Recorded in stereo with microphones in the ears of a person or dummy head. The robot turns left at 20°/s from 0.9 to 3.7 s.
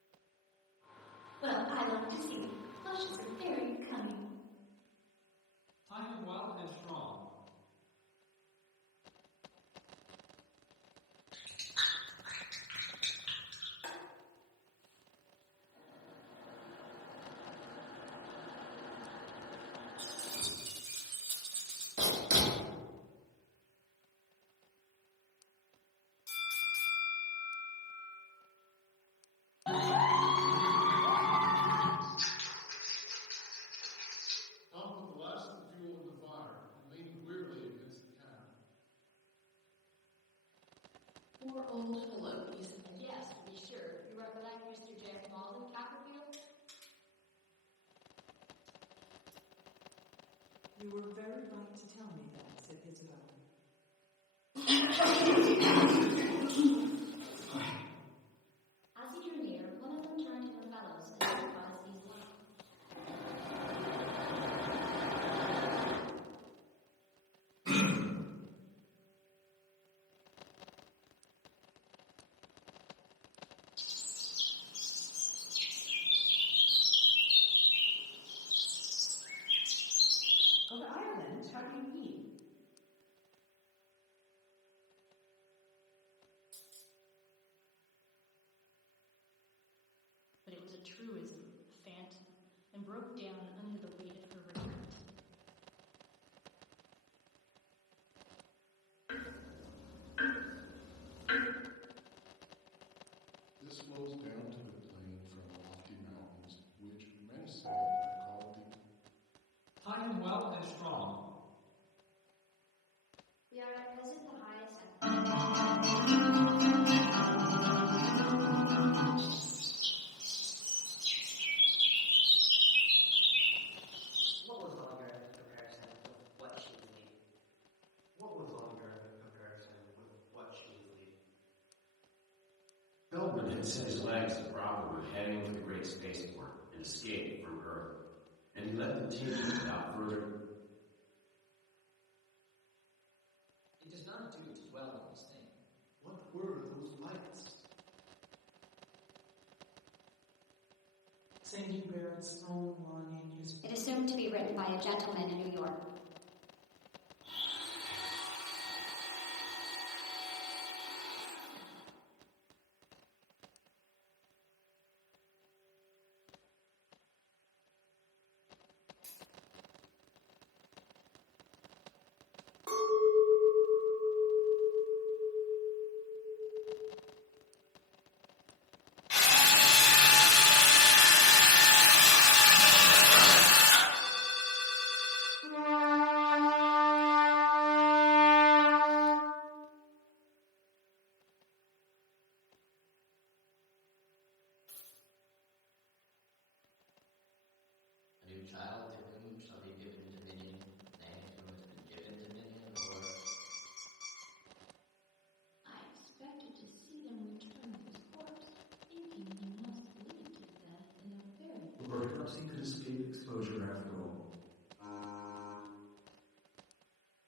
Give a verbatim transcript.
Well, I love to see it. Flushes are very cunning. Time and wild and strong. Poor old Philopes. Yes, to be sure. You recollect Mister Jack Malden, Copperfield? You were very right to tell me that, said Isabel. As he drew near, one of them turned to the fellows and took on his knees. Of Ireland, how do you mean? But it was a truism, a phantom, and broke down under the weight of her regret. This flows down to the plain from lofty mountains, which men say are called the high and well and strong. We are at present the highest and what was longer in comparison with what she was leading? What was longer in comparison with what she was leading? Feldman had set his legs to Bravo heading for the great spaceport and escape from Earth. And he let them take it without further. It does not do as well as this thing. What were those lights? Saint Hubert's own longing is. It is assumed to be written by a gentleman in New York. Child to whom shall be given dominion, and whom has been given dominion, or I expected to see them return his corpse, thinking he must bleed to death in a very or perhaps he could escape exposure after all.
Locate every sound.
1.4 s a woman speaking: 35° left, 1.4 m; by 4.3 s 10° right, 1.4 m
5.9 s a man speaking: 15° left (ahead or behind), 1.2 m
11.3 s chewing: 5° right (ahead or behind), 0.7 m
13.8 s boiling: 15° left (ahead or behind), 1.2 m
20.0 s keys jangling: 50° right (ahead or behind), 0.6 m
22.0 s writing: 65° right (ahead or behind), 1.3 m
26.3 s a bell: 55° left (ahead or behind), 0.9 m
29.7 s a clap: 5° left (ahead or behind), 0.6 m
32.0 s scissors: 10° left (ahead or behind), 1.3 m
34.7 s a man speaking: 10° left (ahead or behind), 1.2 m
41.4 s a woman speaking: centre (ahead or behind), 1.3 m
42.8 s a woman speaking: 30° right (ahead or behind), 0.8 m
46.3 s crushing: 45° right (ahead or behind), 1.6 m
50.8 s a woman speaking: 40° right (ahead or behind), 1.0 m
54.5 s throat clearing: 35° right (ahead or behind), 1.2 m
59.0 s a woman speaking: 25° right (ahead or behind), 1.2 m
61.2 s boiling: 30° right (ahead or behind), 1.2 m
67.7 s throat clearing: 20° right (ahead or behind), 0.9 m
73.8 s a bird: 75° left (ahead or behind), 0.8 m
80.7 s a woman speaking: 5° left (ahead or behind), 0.6 m
86.5 s a dropped coin: 45° right (ahead or behind), 1.2 m
90.5 s a woman speaking: centre (ahead or behind), 0.5 m
94.5 s a thud: 45° right (ahead or behind), 1.6 m
99.1 s ticking: 85° left, 0.5 m
103.6 s a man speaking: 30° left (ahead or behind), 0.6 m
107.6 s a piano: 45° right (ahead or behind), 0.8 m
109.8 s a man speaking: 20° right (ahead or behind), 1.4 m
113.5 s a woman speaking: 70° left (ahead or behind), 0.7 m
115.0 s a guitar: 15° right (ahead or behind), 1.8 m
119.2 s a bird: 55° right (ahead or behind), 1.2 m
124.4 s a man speaking: 50° right (ahead or behind), 0.7 m
128.2 s a man speaking: 70° right (ahead or behind), 0.9 m
133.1 s a man speaking: 65° right (ahead or behind), 1.4 m
139.2 s a gasp: 55° right (ahead or behind), 1.5 m
143.8 s a man speaking: 80° right, 0.9 m
146.0 s a man speaking: 65° right (ahead or behind), 1.1 m
151.4 s a woman speaking: 50° right (ahead or behind), 1.4 m
153.6 s a woman speaking: 85° left, 0.6 m
157.2 s a blender: 35° right (ahead or behind), 1.5 m
169.0 s a dropped coin: centre (ahead or behind), 0.9 m
172.7 s a clink: 25° right (ahead or behind), 0.5 m
179.1 s a drill: 50° left (ahead or behind), 0.6 m
183.9 s a ringtone: 60° left (ahead or behind), 0.8 m
185.4 s a trumpet: centre (ahead or behind), 0.5 m
194.7 s a dropped coin: 10° left (ahead or behind), 1.0 m
198.2 s a man speaking: 45° right (ahead or behind), 1.6 m
202.8 s a squeak: 20° left (ahead or behind), 0.6 m
205.6 s a woman speaking: 25° right (ahead or behind), 1.2 m
211.8 s a man speaking: centre (ahead or behind), 1.5 m
214.8 s typing on a keyboard: 5° left (ahead or behind), 1.4 m